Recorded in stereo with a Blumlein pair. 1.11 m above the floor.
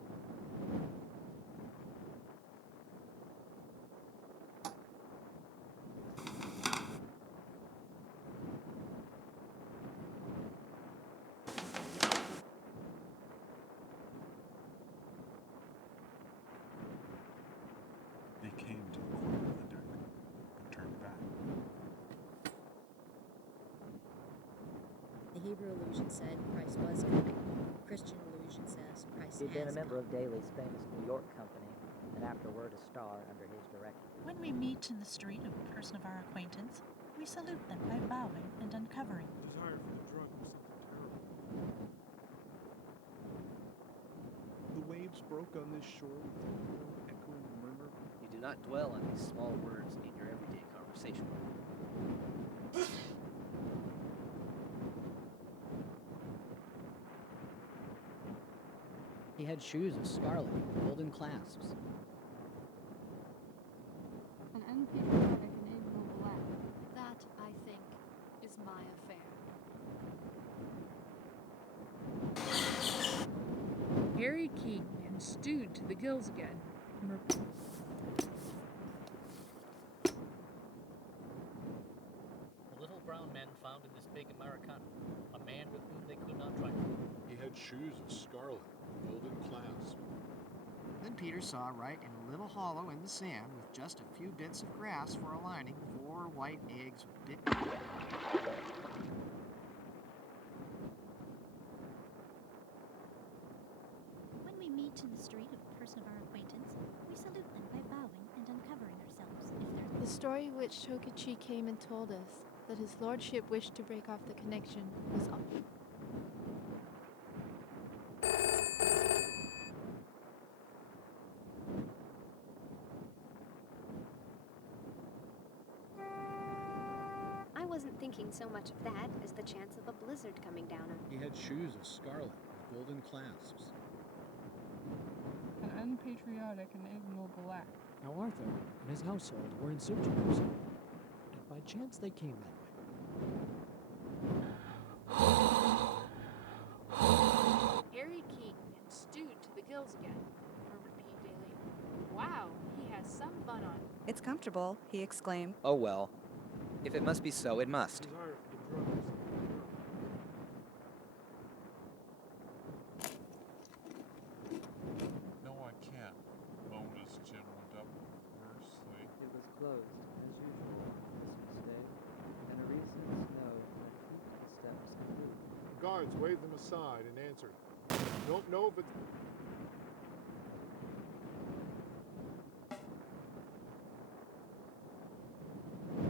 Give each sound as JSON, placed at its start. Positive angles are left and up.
{"t": 4.6, "sound": "a thud", "azimuth_deg": -30}
{"t": 6.2, "sound": "a crack", "azimuth_deg": 0}
{"t": 11.5, "sound": "a crack", "azimuth_deg": 0}
{"t": 18.4, "sound": "a man speaking", "azimuth_deg": 15}
{"t": 22.1, "sound": "a drawer", "azimuth_deg": -55}
{"t": 25.3, "sound": "a woman speaking", "azimuth_deg": -10}
{"t": 29.4, "sound": "a man speaking", "azimuth_deg": 5}
{"t": 34.2, "sound": "a woman speaking", "azimuth_deg": 0}
{"t": 39.4, "sound": "a man speaking", "azimuth_deg": 65}
{"t": 44.7, "sound": "a man speaking", "azimuth_deg": -25}
{"t": 48.2, "sound": "a man speaking", "azimuth_deg": -25}
{"t": 52.7, "sound": "a sneeze", "azimuth_deg": -50}
{"t": 59.4, "sound": "a man speaking", "azimuth_deg": 15}
{"t": 64.5, "sound": "a woman speaking", "azimuth_deg": -55}
{"t": 66.9, "sound": "a woman speaking", "azimuth_deg": 45}
{"t": 72.4, "sound": "a bird", "azimuth_deg": 25}
{"t": 74.2, "sound": "a woman speaking", "azimuth_deg": -5}
{"t": 77.3, "sound": "a squeak", "azimuth_deg": 0}
{"t": 82.7, "sound": "a man speaking", "azimuth_deg": -15}
{"t": 87.3, "sound": "a man speaking", "azimuth_deg": -10}
{"t": 91.0, "sound": "a man speaking", "azimuth_deg": 5}
{"t": 97.5, "sound": "a splash", "azimuth_deg": 0}
{"t": 104.4, "sound": "a woman speaking", "azimuth_deg": -50}
{"t": 110.0, "sound": "a woman speaking", "azimuth_deg": 30}
{"t": 115.5, "sound": "a whoosh", "azimuth_deg": 50}
{"t": 118.2, "sound": "a phone ringing", "azimuth_deg": 55}
{"t": 126.0, "sound": "a flute", "azimuth_deg": 10}
{"t": 127.5, "sound": "a woman speaking", "azimuth_deg": 15}
{"t": 131.1, "sound": "a man speaking", "azimuth_deg": -15}
{"t": 135.6, "sound": "a woman speaking", "azimuth_deg": -10}
{"t": 138.0, "sound": "a man speaking", "azimuth_deg": 5}
{"t": 144.4, "sound": "breathing", "azimuth_deg": -55}
{"t": 147.9, "sound": "a woman speaking", "azimuth_deg": -15}
{"t": 154.1, "sound": "a woman speaking", "azimuth_deg": -10}
{"t": 155.6, "sound": "a man speaking", "azimuth_deg": -10}
{"t": 157.9, "sound": "a man speaking", "azimuth_deg": 15}
{"t": 163.0, "sound": "chewing", "azimuth_deg": 40}
{"t": 165.4, "sound": "a man speaking", "azimuth_deg": -20}
{"t": 169.2, "sound": "a man speaking", "azimuth_deg": 65}
{"t": 175.7, "sound": "a man speaking", "azimuth_deg": -55}
{"t": 177.9, "sound": "an explosion", "azimuth_deg": -30}
{"t": 182.7, "sound": "a snare drum", "azimuth_deg": 15}